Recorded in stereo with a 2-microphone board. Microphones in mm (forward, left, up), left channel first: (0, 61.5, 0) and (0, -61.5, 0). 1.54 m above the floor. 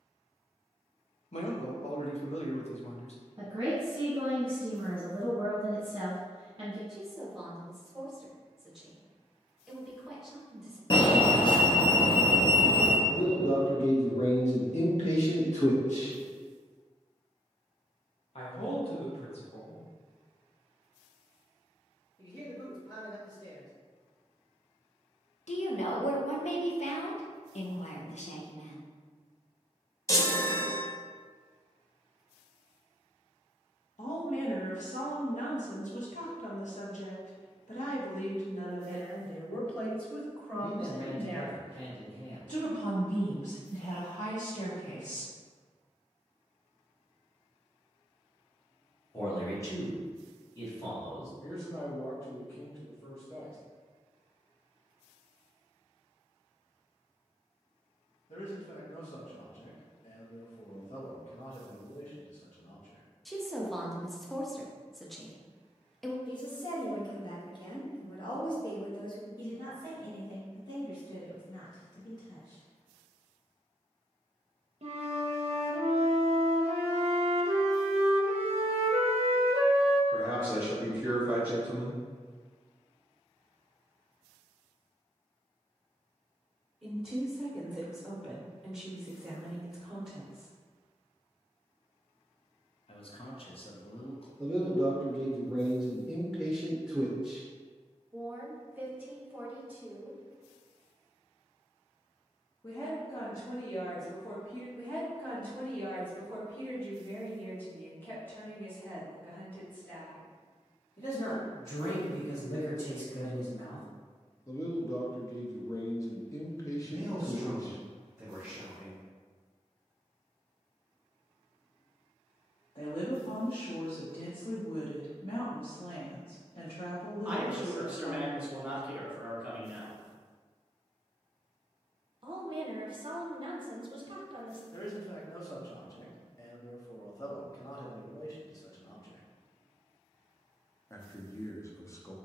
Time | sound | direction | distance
1.3 | a man speaking | 65° left (ahead or behind) | 0.7 m
3.4 | a woman speaking | 35° right (ahead or behind) | 1.0 m
6.9 | a woman speaking | 5° right (ahead or behind) | 1.5 m
10.9 | a fire alarm | 40° left (ahead or behind) | 0.6 m
13.1 | a man speaking | 75° left (ahead or behind) | 1.2 m
18.4 | a man speaking | 55° left (ahead or behind) | 1.0 m
22.2 | a man speaking | 30° left (ahead or behind) | 1.3 m
25.5 | a woman speaking | 70° left (ahead or behind) | 0.7 m
30.1 | a chime | 25° left (ahead or behind) | 0.7 m
34.0 | a woman speaking | 85° left | 1.0 m
38.9 | a woman speaking | 15° left (ahead or behind) | 0.9 m
40.6 | a man speaking | 50° left (ahead or behind) | 1.6 m
42.5 | a woman speaking | 85° left | 1.6 m
49.1 | a man speaking | 25° left (ahead or behind) | 1.3 m
51.4 | a man speaking | 20° left (ahead or behind) | 0.9 m
58.3 | a man speaking | 85° left | 0.9 m
63.2 | a woman speaking | centre (ahead or behind) | 0.5 m
66.3 | a woman speaking | 40° left (ahead or behind) | 1.1 m
69.4 | a woman speaking | 35° left (ahead or behind) | 1.7 m
74.8 | a flute | 55° right (ahead or behind) | 0.6 m
80.1 | a man speaking | 15° right (ahead or behind) | 1.5 m
86.8 | a woman speaking | 5° right (ahead or behind) | 0.8 m
92.9 | a man speaking | 50° left (ahead or behind) | 0.7 m
94.4 | a man speaking | 5° right (ahead or behind) | 0.8 m
98.1 | a woman speaking | 15° right (ahead or behind) | 1.1 m
102.6 | a woman speaking | 25° left (ahead or behind) | 0.7 m
104.8 | a woman speaking | 15° left (ahead or behind) | 1.6 m
111.0 | a man speaking | 50° left (ahead or behind) | 1.9 m
114.5 | a man speaking | 25° left (ahead or behind) | 0.5 m
116.8 | a man speaking | 25° right (ahead or behind) | 1.0 m
122.8 | a woman speaking | 50° left (ahead or behind) | 0.7 m
127.2 | a man speaking | 10° right (ahead or behind) | 1.1 m
132.2 | a woman speaking | 45° right (ahead or behind) | 0.7 m
134.7 | a man speaking | 30° left (ahead or behind) | 0.8 m
140.9 | a man speaking | 25° left (ahead or behind) | 0.6 m